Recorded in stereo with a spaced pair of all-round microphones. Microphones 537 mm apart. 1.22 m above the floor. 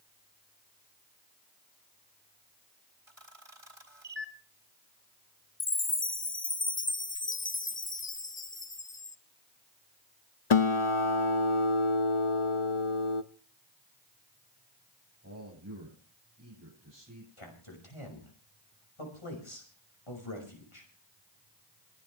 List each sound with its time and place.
3.1 s a camera shutter: 75° right (ahead or behind), 3.5 m
5.6 s a chime: 25° left (ahead or behind), 0.5 m
10.5 s a guitar: 65° left (ahead or behind), 0.8 m
15.2 s a man speaking: 25° right (ahead or behind), 8 m
17.4 s a man speaking: 65° left (ahead or behind), 5.5 m